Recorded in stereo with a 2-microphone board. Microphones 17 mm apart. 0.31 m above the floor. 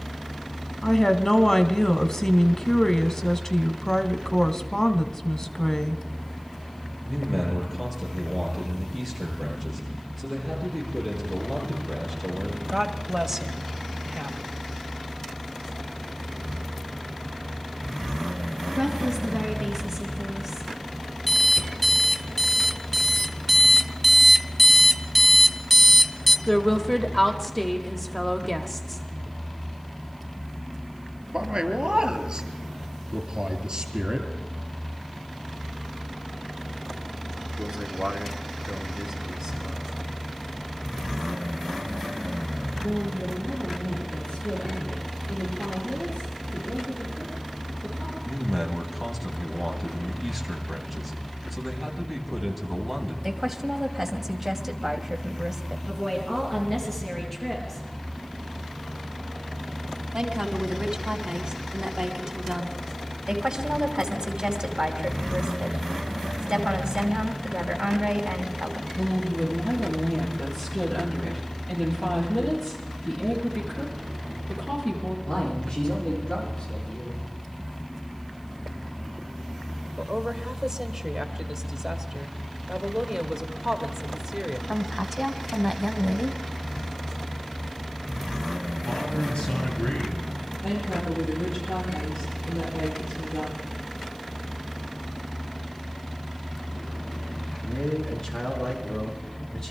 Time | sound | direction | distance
0.8 | a woman speaking | 30° left (ahead or behind) | 1.2 m
7.1 | a man speaking | centre (ahead or behind) | 7.5 m
12.7 | a woman speaking | 20° right (ahead or behind) | 1.3 m
18.8 | a woman speaking | 20° right (ahead or behind) | 5 m
21.3 | an alarm clock | 5° left (ahead or behind) | 0.7 m
26.5 | a woman speaking | 10° left (ahead or behind) | 1.1 m
31.3 | a man speaking | 50° right (ahead or behind) | 2.5 m
37.6 | a man speaking | 40° right (ahead or behind) | 3 m
42.8 | a woman speaking | 80° left | 8 m
48.2 | a man speaking | 5° right (ahead or behind) | 2 m
53.2 | a woman speaking | 15° right (ahead or behind) | 1.7 m
55.9 | a woman speaking | 10° left (ahead or behind) | 4.5 m
60.1 | a woman speaking | 55° right (ahead or behind) | 2.5 m
63.3 | a woman speaking | 55° right (ahead or behind) | 2.5 m
68.9 | a woman speaking | 20° left (ahead or behind) | 6.5 m
75.2 | a man speaking | 45° left (ahead or behind) | 9 m
80.0 | a woman speaking | 30° right (ahead or behind) | 1.4 m
84.7 | a woman speaking | 5° right (ahead or behind) | 1.1 m
88.8 | a man speaking | 75° left (ahead or behind) | 5.5 m
90.6 | a woman speaking | 25° left (ahead or behind) | 7.5 m
97.6 | a man speaking | 35° left (ahead or behind) | 5.5 m